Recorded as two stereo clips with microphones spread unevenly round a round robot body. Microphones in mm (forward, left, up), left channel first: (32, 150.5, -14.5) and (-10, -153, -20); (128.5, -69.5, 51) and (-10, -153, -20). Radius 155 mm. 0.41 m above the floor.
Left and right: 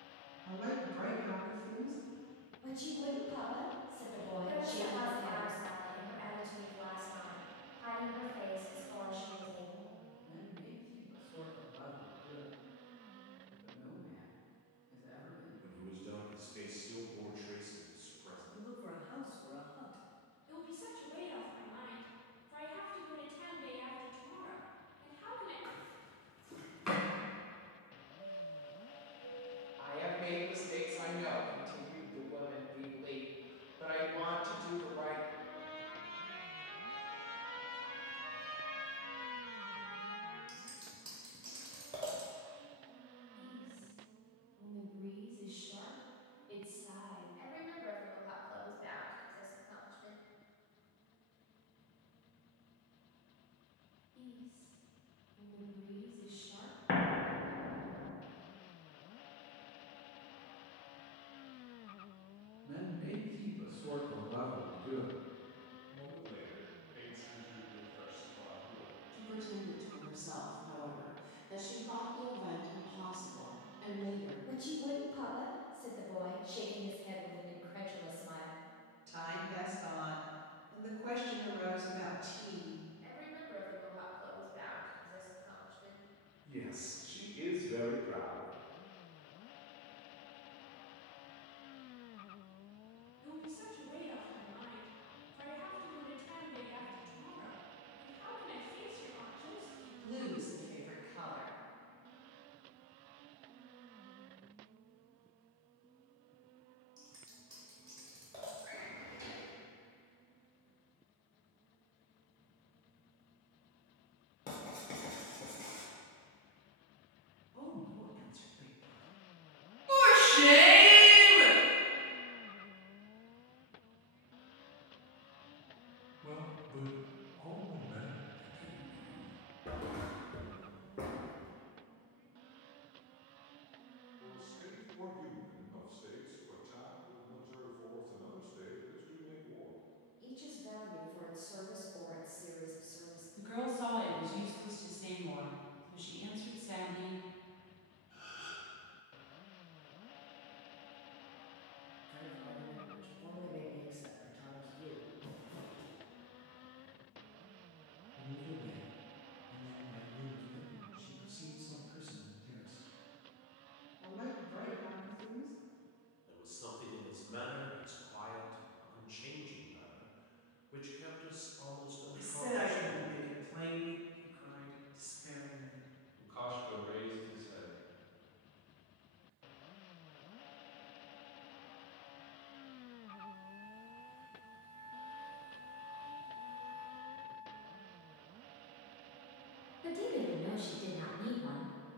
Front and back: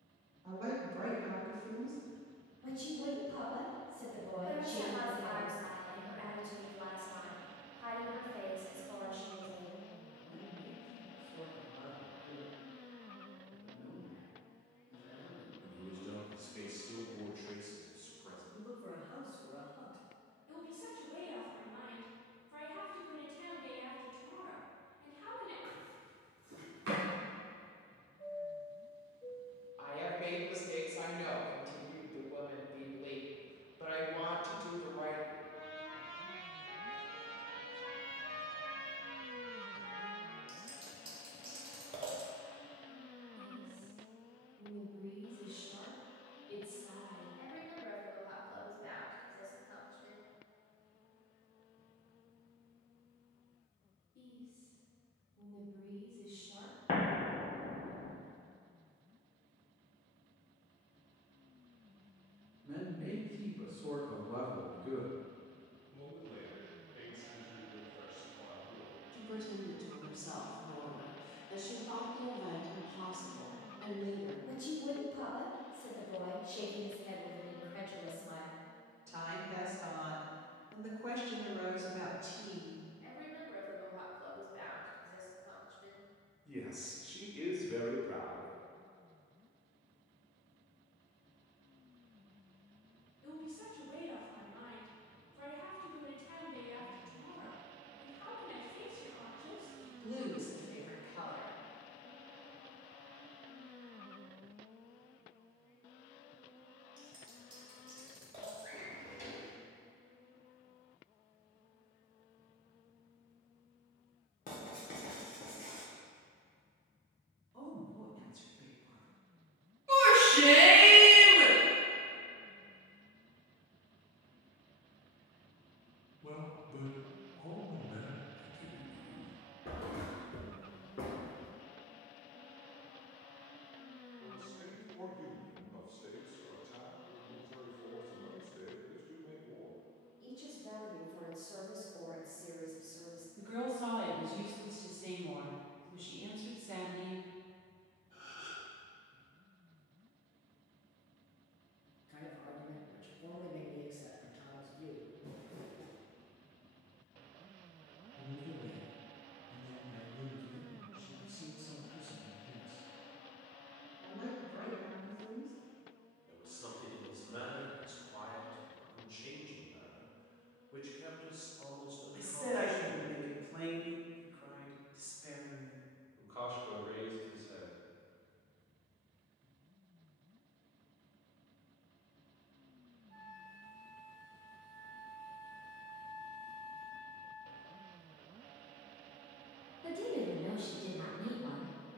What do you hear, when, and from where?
0.4 s a woman speaking: 110° right, 1.9 m
2.6 s a woman speaking: 145° left, 1.9 m
4.5 s a woman speaking: 90° right, 1.5 m
10.2 s a man speaking: 15° left, 1.4 m
15.6 s a man speaking: 105° right, 1.0 m
18.5 s a man speaking: 145° left, 1.3 m
20.5 s a woman speaking: 30° left, 1.6 m
25.6 s a drawer: 175° left, 0.9 m
28.2 s a chime: 150° left, 1.5 m
29.8 s a woman speaking: 30° right, 1.1 m
35.4 s a trumpet: 135° left, 1.5 m
40.5 s scissors: 170° right, 0.5 m
43.4 s a woman speaking: 20° left, 1.5 m
47.4 s a woman speaking: 100° left, 1.8 m
54.1 s a woman speaking: 35° left, 0.8 m
56.9 s an explosion: 95° left, 0.6 m
62.6 s a man speaking: 135° right, 1.0 m
65.9 s a man speaking: 120° left, 1.5 m
69.1 s a woman speaking: 50° right, 0.9 m
74.5 s a woman speaking: 30° left, 0.8 m
79.1 s a woman speaking: 135° right, 1.3 m
83.0 s a woman speaking: 25° right, 1.4 m
86.5 s a man speaking: 145° right, 0.8 m
93.2 s a woman speaking: 65° left, 1.7 m
100.0 s a woman speaking: 35° right, 1.8 m
107.0 s scissors: 170° right, 0.8 m
108.6 s a drawer: 15° right, 1.2 m
114.5 s writing: 60° left, 0.9 m
117.5 s a woman speaking: 125° left, 1.1 m
119.9 s a shout: 155° right, 1.0 m
126.2 s a man speaking: 30° right, 0.8 m
129.7 s a thud: 15° left, 1.3 m
134.2 s a man speaking: 175° right, 1.4 m
140.2 s a woman speaking: 130° left, 0.8 m
143.4 s a woman speaking: 95° left, 1.9 m
148.1 s a gasp: 150° left, 1.5 m
152.1 s a man speaking: 5° left, 0.7 m
155.2 s crumpling: 105° left, 1.0 m
158.2 s a man speaking: 155° right, 1.7 m
164.0 s a woman speaking: 140° left, 1.1 m
166.3 s a man speaking: 120° left, 0.8 m
172.1 s a woman speaking: 80° right, 1.7 m
176.2 s a man speaking: 95° right, 1.5 m
183.1 s a flute: 130° right, 1.1 m
189.8 s a woman speaking: 115° left, 1.0 m